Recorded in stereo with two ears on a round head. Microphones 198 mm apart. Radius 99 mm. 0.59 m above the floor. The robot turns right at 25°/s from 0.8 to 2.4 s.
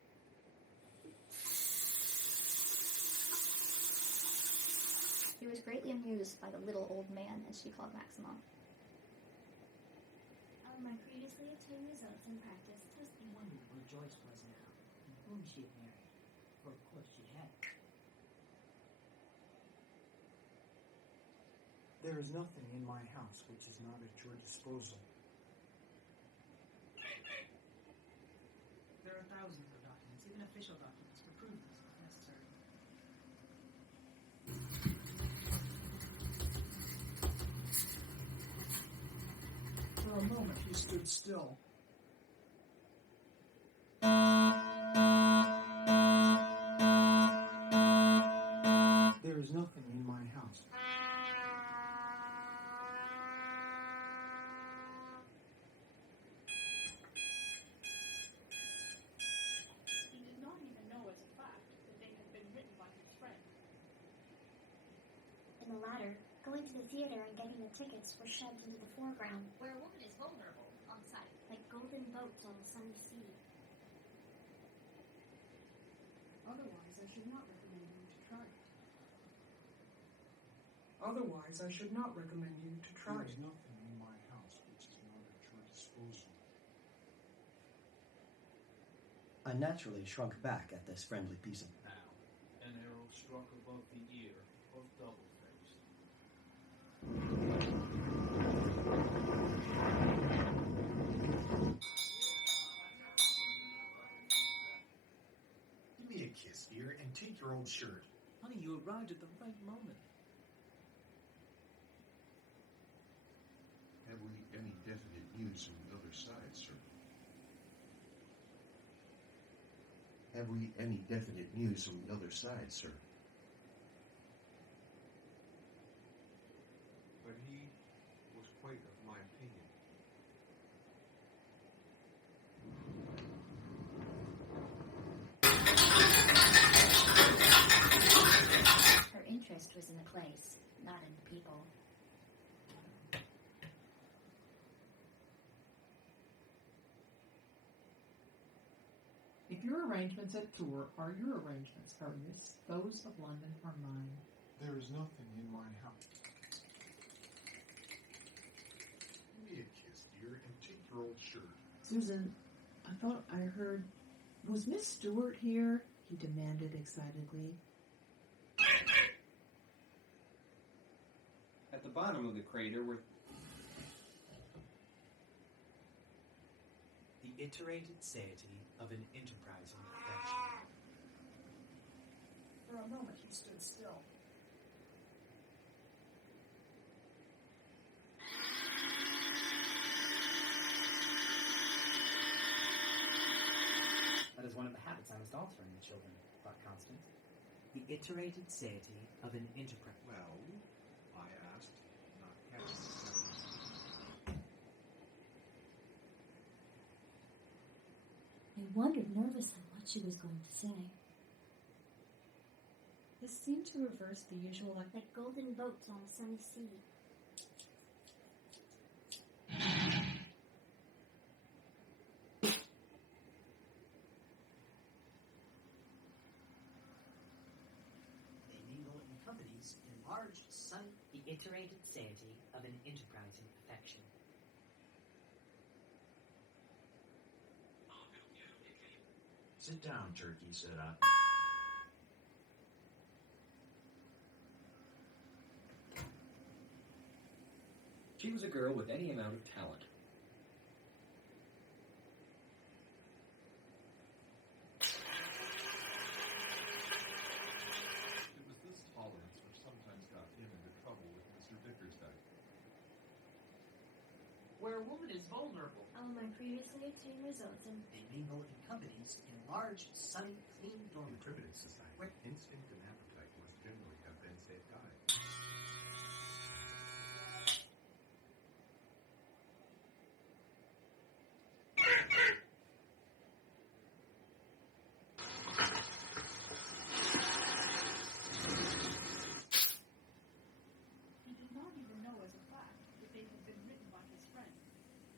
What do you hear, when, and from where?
1.0 s a running tap: 140° right, 0.7 m; by 5.3 s 105° right, 0.7 m
5.4 s a woman speaking: 5° right (ahead or behind), 0.6 m
10.6 s a woman speaking: 30° right (ahead or behind), 1.2 m
13.2 s a man speaking: 5° left (ahead or behind), 1.6 m
17.6 s a finger snap: 45° left (ahead or behind), 1.5 m
22.0 s a man speaking: 10° left (ahead or behind), 0.8 m
27.0 s a bird: 10° left (ahead or behind), 0.8 m
29.0 s a man speaking: 45° right (ahead or behind), 1.6 m
34.5 s writing: 20° right (ahead or behind), 1.2 m
40.0 s a woman speaking: 50° right (ahead or behind), 1.7 m
44.0 s a fire alarm: 20° left (ahead or behind), 2.0 m
49.2 s a man speaking: 10° right (ahead or behind), 0.8 m
50.7 s a trumpet: 45° left (ahead or behind), 1.4 m
56.5 s an alarm clock: 10° right (ahead or behind), 1.0 m
60.1 s a woman speaking: 5° right (ahead or behind), 1.4 m
65.6 s a woman speaking: 10° left (ahead or behind), 1.1 m
69.6 s a woman speaking: 50° right (ahead or behind), 1.4 m
71.5 s a woman speaking: 5° left (ahead or behind), 0.8 m
76.4 s a woman speaking: 40° right (ahead or behind), 1.1 m
81.0 s a woman speaking: 10° right (ahead or behind), 1.6 m
83.0 s a man speaking: 45° right (ahead or behind), 1.5 m
89.5 s a man speaking: centre (ahead or behind), 0.6 m
91.8 s a man speaking: 20° left (ahead or behind), 1.6 m
97.0 s snoring: 35° left (ahead or behind), 0.6 m
101.8 s a bell: 70° right (ahead or behind), 0.7 m
106.0 s a man speaking: 20° right (ahead or behind), 1.7 m
108.4 s a man speaking: 5° left (ahead or behind), 0.6 m
114.0 s a man speaking: 5° right (ahead or behind), 1.9 m
120.3 s a man speaking: 15° left (ahead or behind), 0.7 m
127.2 s a man speaking: 25° right (ahead or behind), 1.6 m
132.6 s snoring: 45° left (ahead or behind), 0.7 m
135.4 s ticking: 55° left (ahead or behind), 0.5 m
139.1 s a woman speaking: 15° left (ahead or behind), 1.1 m
142.7 s a drawer: 60° left (ahead or behind), 0.9 m
149.5 s a woman speaking: 10° right (ahead or behind), 1.1 m
154.6 s a man speaking: 10° left (ahead or behind), 1.5 m
156.0 s a finger snap: 50° right (ahead or behind), 1.0 m
159.3 s a man speaking: 5° right (ahead or behind), 1.1 m
161.8 s a woman speaking: 35° left (ahead or behind), 1.0 m
168.6 s a bird: 65° right (ahead or behind), 0.8 m
171.7 s a man speaking: 30° left (ahead or behind), 0.8 m
173.1 s a drawer: 75° right (ahead or behind), 0.9 m
177.2 s a man speaking: centre (ahead or behind), 1.1 m
179.7 s a cat meowing: 15° right (ahead or behind), 1.4 m
182.7 s a woman speaking: 10° right (ahead or behind), 1.6 m
188.2 s a blender: 5° left (ahead or behind), 0.6 m
194.4 s a man speaking: 15° right (ahead or behind), 0.7 m
197.7 s a man speaking: 15° left (ahead or behind), 1.3 m
200.0 s a man speaking: 45° left (ahead or behind), 1.5 m
202.6 s a bird: 75° left (ahead or behind), 0.6 m
204.3 s a thud: 5° right (ahead or behind), 1.5 m
208.6 s a woman speaking: 25° right (ahead or behind), 0.6 m
213.2 s a woman speaking: 25° right (ahead or behind), 0.6 m
214.9 s a woman speaking: 25° right (ahead or behind), 0.8 m
217.4 s scissors: 25° right (ahead or behind), 0.8 m
219.5 s a door slam: 50° right (ahead or behind), 1.1 m
222.4 s a snare drum: 35° right (ahead or behind), 0.9 m
228.5 s a man speaking: 15° right (ahead or behind), 1.6 m
231.1 s a man speaking: 10° left (ahead or behind), 1.5 m
237.9 s whispering: 5° right (ahead or behind), 1.2 m
239.6 s a man speaking: 5° left (ahead or behind), 1.5 m
241.0 s a guitar: 15° right (ahead or behind), 1.5 m
245.7 s a microwave: 40° left (ahead or behind), 0.7 m
248.2 s a man speaking: 25° right (ahead or behind), 0.8 m
254.8 s a blender: 10° left (ahead or behind), 1.2 m
258.4 s a man speaking: 40° right (ahead or behind), 1.2 m
264.6 s a woman speaking: 10° right (ahead or behind), 1.2 m
265.9 s a woman speaking: 5° left (ahead or behind), 1.4 m
267.9 s a man speaking: 5° right (ahead or behind), 1.9 m
271.1 s a man speaking: 40° right (ahead or behind), 1.1 m
275.1 s a buzzer: 30° right (ahead or behind), 0.8 m
281.8 s a bird: 30° left (ahead or behind), 0.8 m
285.2 s breathing: 5° right (ahead or behind), 0.8 m
289.5 s tearing paper: 25° left (ahead or behind), 0.8 m
291.2 s a woman speaking: 30° right (ahead or behind), 1.3 m